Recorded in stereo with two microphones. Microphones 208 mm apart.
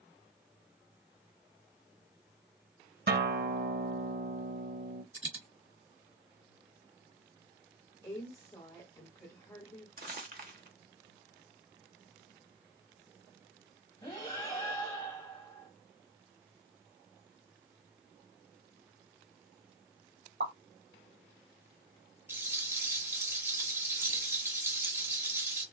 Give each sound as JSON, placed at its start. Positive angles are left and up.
{"t": 3.1, "sound": "a guitar", "side_deg": -50, "distance_m": 0.6}
{"t": 5.1, "sound": "a dropped coin", "side_deg": -75, "distance_m": 1.5}
{"t": 8.0, "sound": "a woman speaking", "side_deg": 15, "distance_m": 1.5}
{"t": 10.0, "sound": "crumpling", "side_deg": -45, "distance_m": 0.9}
{"t": 14.0, "sound": "breathing", "side_deg": 15, "distance_m": 1.1}
{"t": 20.4, "sound": "a pop", "side_deg": -70, "distance_m": 1.1}
{"t": 22.3, "sound": "a rattle", "side_deg": -10, "distance_m": 0.9}